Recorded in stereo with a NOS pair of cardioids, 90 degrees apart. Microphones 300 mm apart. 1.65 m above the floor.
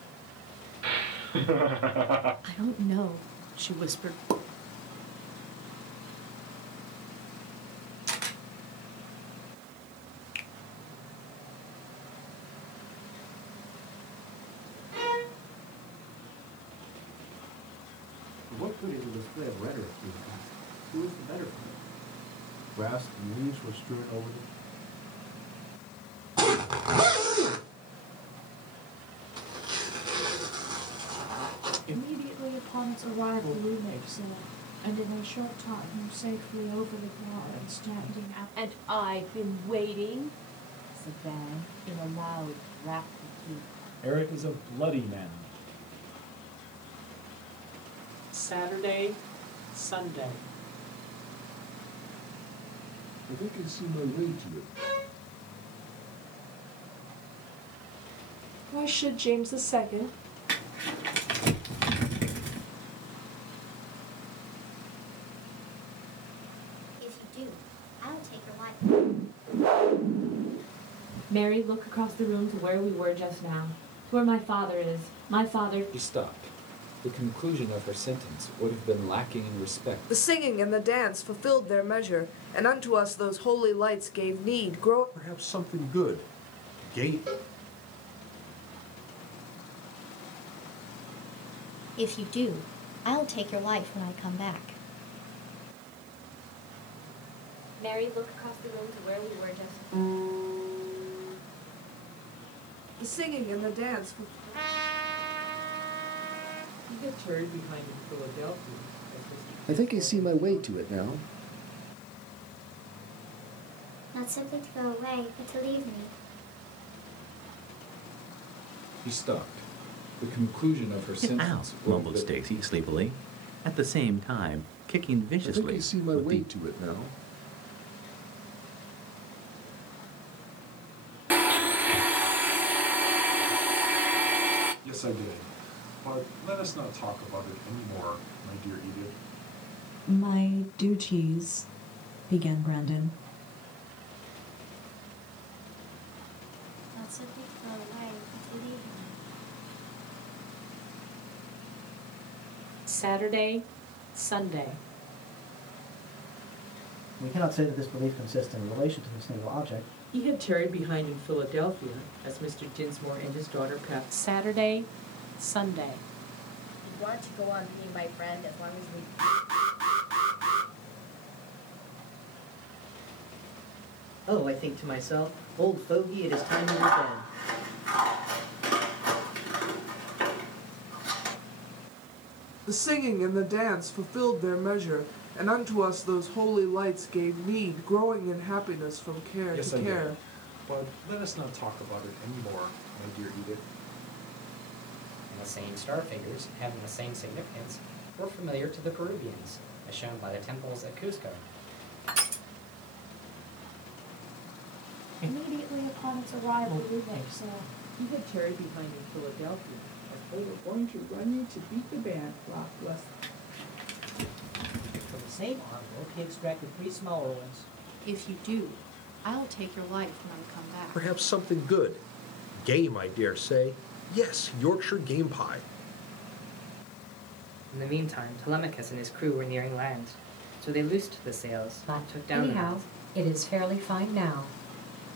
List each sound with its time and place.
0.8 s laughter: 60° right, 0.9 m
2.4 s a woman speaking: 60° right, 0.6 m
4.3 s a pop: 65° right, 0.6 m
8.1 s a camera shutter: 35° right, 1.2 m
10.3 s a finger snap: 35° left, 0.6 m
14.9 s a violin: 35° right, 1.0 m
18.5 s a man speaking: 65° right, 2.5 m
22.8 s a man speaking: 20° right, 1.6 m
26.4 s a zipper: 15° right, 0.8 m
31.9 s a woman speaking: 55° right, 1.4 m
38.6 s a woman speaking: 20° right, 1.5 m
44.0 s a man speaking: 25° right, 1.5 m
48.3 s a woman speaking: 45° right, 1.9 m
53.3 s a man speaking: 50° right, 1.7 m
54.8 s a violin: 40° right, 1.7 m
58.7 s a woman speaking: 65° right, 2.5 m
60.5 s crumpling: 40° right, 1.4 m
67.0 s a woman speaking: 55° right, 1.9 m
68.8 s a whoosh: 60° right, 0.5 m
71.3 s a woman speaking: 60° right, 1.2 m
75.9 s a man speaking: 25° right, 1.1 m
80.1 s a woman speaking: 45° left, 0.6 m
85.2 s a man speaking: 10° left, 0.9 m
87.3 s a cowbell: 30° right, 1.6 m
92.0 s a woman speaking: 20° left, 0.8 m
97.8 s a woman speaking: 55° right, 2 m
99.9 s a guitar: 35° right, 1.0 m
103.0 s a woman speaking: 50° right, 1.2 m
104.5 s a trumpet: 35° right, 1.0 m
106.9 s a woman speaking: 65° right, 1.8 m
109.7 s a man speaking: 30° right, 0.6 m
114.1 s a woman speaking: 55° right, 2 m
119.0 s a man speaking: 35° right, 1.5 m
121.2 s a man speaking: 45° right, 0.5 m
125.4 s a man speaking: 60° right, 0.6 m
131.3 s a blender: 5° right, 0.5 m
134.8 s a man speaking: 65° right, 2.5 m
140.1 s a woman speaking: 15° left, 0.9 m
146.9 s a woman speaking: 55° right, 2 m
152.9 s a woman speaking: 30° right, 1.3 m
157.2 s a man speaking: 20° right, 1.6 m
160.1 s a woman speaking: 40° right, 1.9 m
164.1 s a woman speaking: 65° right, 0.7 m
166.8 s a woman speaking: 40° left, 0.7 m
169.2 s an alarm: 45° right, 1.1 m
174.3 s a man speaking: 40° right, 2.5 m
176.3 s scissors: 40° right, 1.6 m
182.7 s a woman speaking: 10° right, 1.4 m
189.5 s a man speaking: 35° right, 1.4 m
195.3 s a man speaking: 35° right, 1.8 m
202.1 s crushing: 65° right, 2.5 m
205.2 s a woman speaking: 15° right, 1.4 m
208.0 s a woman speaking: 70° right, 0.7 m
210.3 s a woman speaking: 30° right, 1.2 m
213.2 s crumpling: 55° right, 1.1 m
215.1 s a man speaking: 25° right, 1.6 m
218.1 s a woman speaking: 65° right, 0.9 m
220.9 s a man speaking: 50° left, 0.6 m
227.7 s a man speaking: 35° right, 1.1 m
231.9 s a woman speaking: 35° right, 1.9 m